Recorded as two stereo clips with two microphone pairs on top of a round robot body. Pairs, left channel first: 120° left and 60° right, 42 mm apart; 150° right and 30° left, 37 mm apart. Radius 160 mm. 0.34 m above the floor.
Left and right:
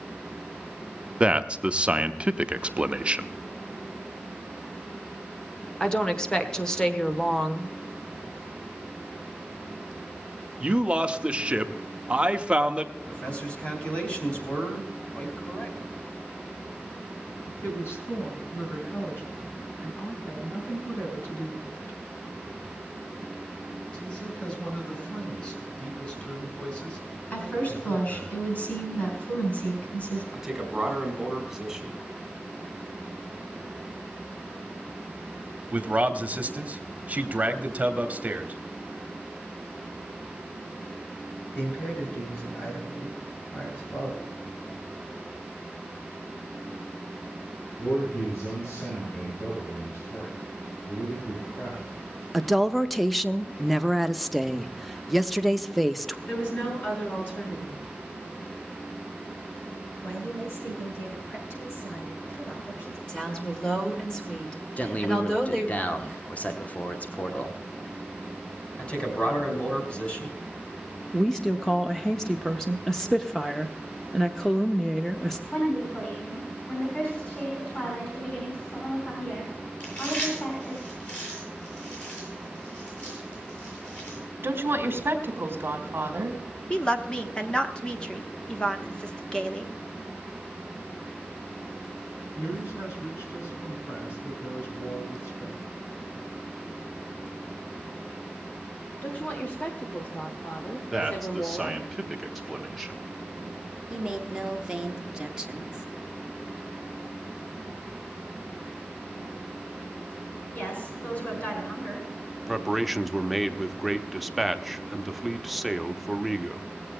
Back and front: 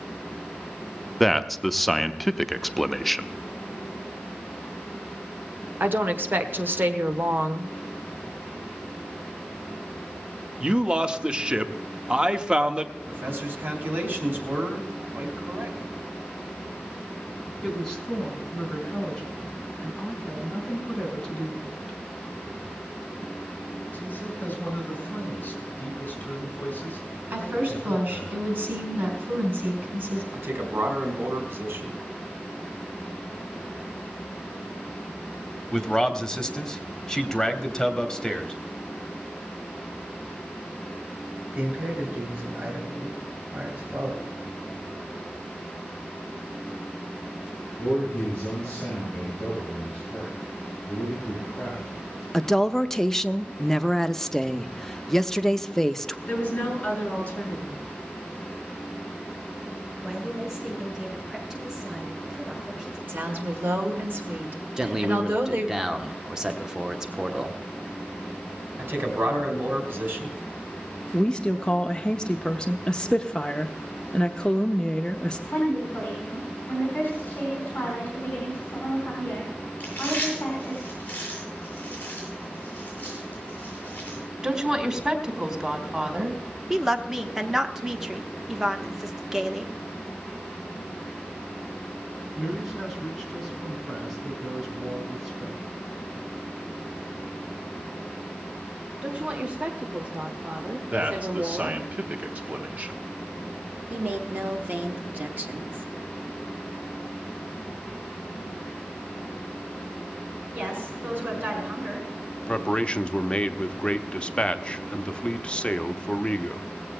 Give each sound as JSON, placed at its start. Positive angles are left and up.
{"t": 1.2, "sound": "a man speaking", "azimuth_deg": -90, "distance_m": 0.9}
{"t": 5.8, "sound": "a woman speaking", "azimuth_deg": 50, "distance_m": 1.4}
{"t": 10.6, "sound": "a man speaking", "azimuth_deg": -30, "distance_m": 1.2}
{"t": 12.9, "sound": "a man speaking", "azimuth_deg": 70, "distance_m": 3.0}
{"t": 17.6, "sound": "a woman speaking", "azimuth_deg": 135, "distance_m": 4.5}
{"t": 23.9, "sound": "a man speaking", "azimuth_deg": 175, "distance_m": 6.0}
{"t": 27.3, "sound": "a woman speaking", "azimuth_deg": 70, "distance_m": 5.0}
{"t": 30.3, "sound": "a man speaking", "azimuth_deg": 20, "distance_m": 2.0}
{"t": 35.7, "sound": "a man speaking", "azimuth_deg": -100, "distance_m": 1.4}
{"t": 41.5, "sound": "a man speaking", "azimuth_deg": 85, "distance_m": 3.0}
{"t": 47.8, "sound": "a man speaking", "azimuth_deg": 155, "distance_m": 6.5}
{"t": 52.3, "sound": "a woman speaking", "azimuth_deg": -155, "distance_m": 0.9}
{"t": 56.3, "sound": "a woman speaking", "azimuth_deg": 155, "distance_m": 6.5}
{"t": 60.0, "sound": "a woman speaking", "azimuth_deg": 105, "distance_m": 5.0}
{"t": 63.1, "sound": "a woman speaking", "azimuth_deg": 60, "distance_m": 2.0}
{"t": 64.8, "sound": "a man speaking", "azimuth_deg": 110, "distance_m": 1.4}
{"t": 68.8, "sound": "a man speaking", "azimuth_deg": 60, "distance_m": 3.5}
{"t": 71.1, "sound": "a woman speaking", "azimuth_deg": -170, "distance_m": 1.0}
{"t": 75.5, "sound": "a woman speaking", "azimuth_deg": 170, "distance_m": 4.5}
{"t": 79.8, "sound": "chewing", "azimuth_deg": 165, "distance_m": 8.0}
{"t": 84.4, "sound": "a woman speaking", "azimuth_deg": -45, "distance_m": 1.7}
{"t": 86.7, "sound": "a woman speaking", "azimuth_deg": 125, "distance_m": 1.5}
{"t": 92.3, "sound": "a man speaking", "azimuth_deg": 115, "distance_m": 4.5}
{"t": 99.0, "sound": "a woman speaking", "azimuth_deg": 85, "distance_m": 1.5}
{"t": 100.9, "sound": "a man speaking", "azimuth_deg": 35, "distance_m": 1.4}
{"t": 103.9, "sound": "a woman speaking", "azimuth_deg": 5, "distance_m": 1.7}
{"t": 110.5, "sound": "a woman speaking", "azimuth_deg": 75, "distance_m": 5.0}
{"t": 112.4, "sound": "a man speaking", "azimuth_deg": -150, "distance_m": 1.1}